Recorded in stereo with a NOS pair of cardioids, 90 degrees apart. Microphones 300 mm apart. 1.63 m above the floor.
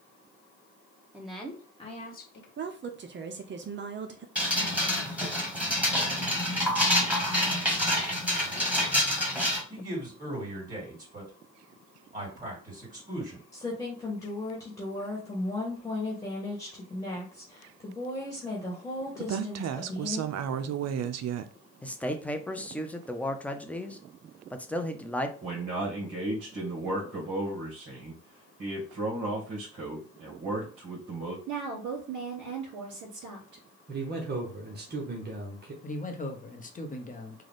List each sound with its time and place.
1.1 s a woman speaking: 5° right, 1.4 m; by 2.5 s 40° left, 1.3 m
2.6 s a woman speaking: 40° right, 0.6 m
4.3 s dripping: 5° right, 1.9 m
9.7 s a man speaking: 25° right, 3 m
13.5 s a woman speaking: 10° left, 1.5 m
19.2 s a woman speaking: 60° right, 0.5 m
21.8 s a man speaking: 5° left, 0.6 m
25.4 s a man speaking: 45° right, 1.8 m
31.5 s a woman speaking: 60° right, 2.5 m
33.9 s a man speaking: 35° right, 1.2 m
35.8 s a man speaking: 25° left, 1.0 m